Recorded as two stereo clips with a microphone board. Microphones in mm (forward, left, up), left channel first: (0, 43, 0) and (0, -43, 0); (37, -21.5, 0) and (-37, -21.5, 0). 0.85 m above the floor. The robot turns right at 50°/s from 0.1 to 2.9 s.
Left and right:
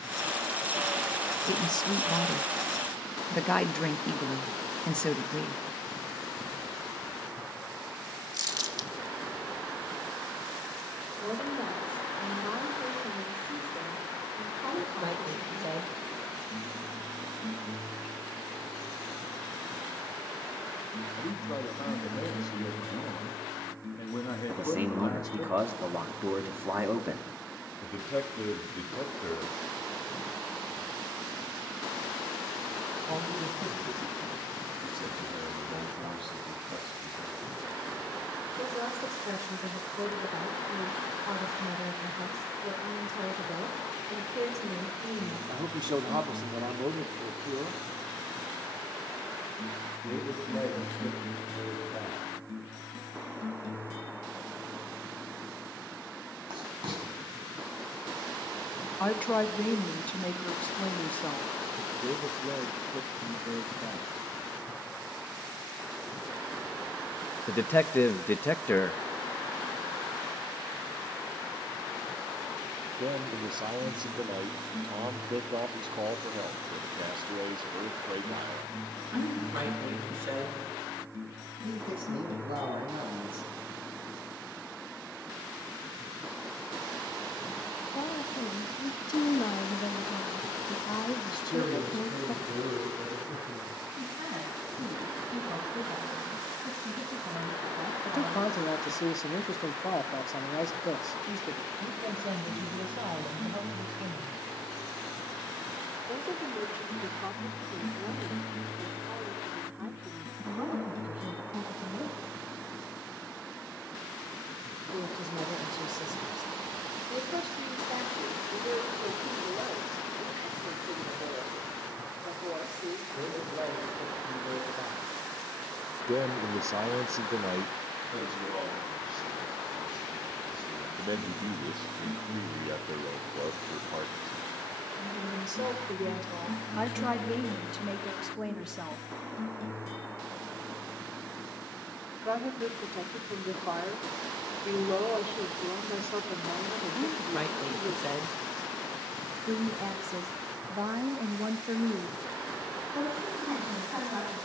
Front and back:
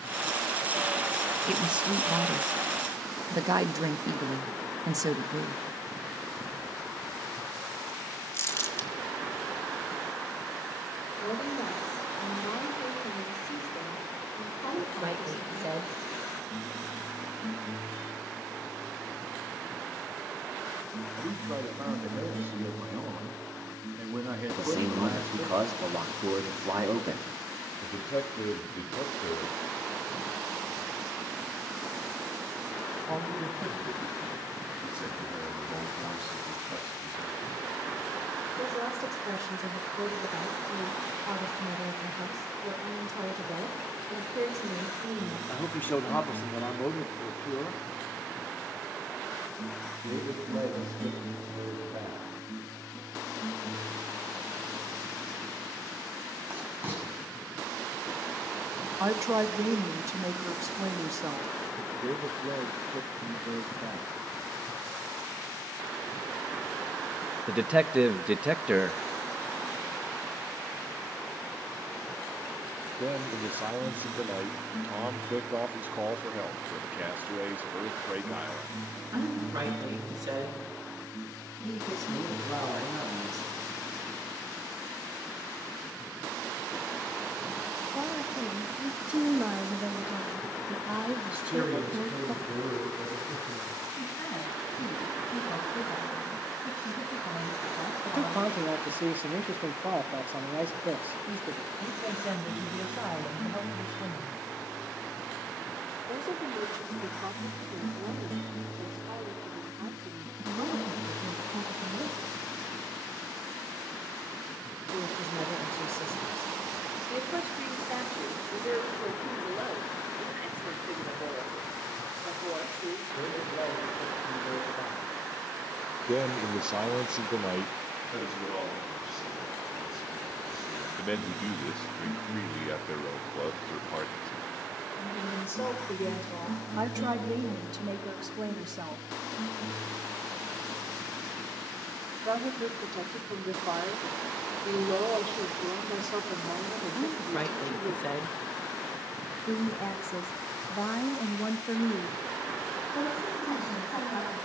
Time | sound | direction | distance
1.5 | a woman speaking | 95° left | 0.7 m
8.3 | crumpling | 55° right | 1.5 m
11.2 | a woman speaking | 20° right | 3 m
14.7 | a woman speaking | 130° right | 4 m
21.2 | a man speaking | 125° left | 1.7 m
24.5 | a man speaking | 150° right | 1.9 m
27.8 | a man speaking | 20° left | 1.2 m
33.1 | a man speaking | 105° right | 7 m
38.6 | a woman speaking | 140° right | 3 m
45.5 | a man speaking | 65° right | 2.0 m
50.0 | a man speaking | 155° left | 6 m
56.5 | writing | 115° right | 7.5 m
59.0 | a woman speaking | 155° left | 1.3 m
62.0 | a man speaking | 160° right | 1.0 m
67.5 | a man speaking | 125° left | 0.5 m
73.0 | a man speaking | 115° right | 0.9 m
79.1 | a woman speaking | 145° right | 9.5 m
81.6 | a man speaking | 80° right | 8.5 m
88.0 | a woman speaking | 110° left | 1.3 m
91.3 | a man speaking | 120° right | 9.5 m
93.9 | a woman speaking | 55° right | 5.5 m
98.0 | a man speaking | 125° left | 0.9 m
101.8 | a woman speaking | 105° right | 3.5 m
106.1 | a woman speaking | 160° right | 1.9 m
110.4 | a woman speaking | 155° right | 7.5 m
114.9 | a woman speaking | 125° right | 3 m
117.1 | a woman speaking | 115° right | 2.5 m
123.2 | a man speaking | 35° right | 3.5 m
126.1 | a man speaking | 105° right | 0.6 m
128.1 | a man speaking | 95° right | 9 m
131.0 | a man speaking | 75° right | 0.9 m
135.0 | a woman speaking | 55° right | 3.5 m
136.8 | a woman speaking | 170° right | 2 m
142.2 | a woman speaking | 150° right | 2.0 m
146.9 | a woman speaking | 20° left | 0.7 m
149.5 | a woman speaking | 50° right | 1.1 m
152.9 | a woman speaking | 30° right | 8 m